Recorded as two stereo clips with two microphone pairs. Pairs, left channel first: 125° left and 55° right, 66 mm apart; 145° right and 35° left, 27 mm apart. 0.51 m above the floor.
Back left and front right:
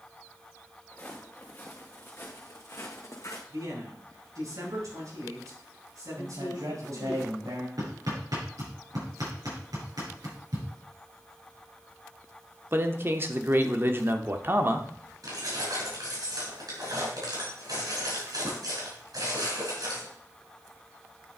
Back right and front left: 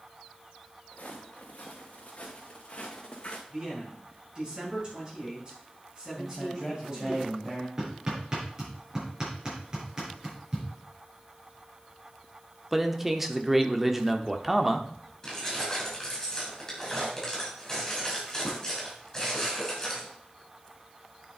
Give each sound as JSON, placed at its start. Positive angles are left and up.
{"t": 0.9, "sound": "footsteps", "azimuth_deg": -165, "distance_m": 2.5}
{"t": 3.5, "sound": "a man speaking", "azimuth_deg": -25, "distance_m": 5.5}
{"t": 6.2, "sound": "a man speaking", "azimuth_deg": -50, "distance_m": 3.0}
{"t": 7.8, "sound": "hammering", "azimuth_deg": -35, "distance_m": 5.5}
{"t": 12.7, "sound": "a man speaking", "azimuth_deg": -40, "distance_m": 0.9}
{"t": 15.2, "sound": "keys jangling", "azimuth_deg": -70, "distance_m": 5.0}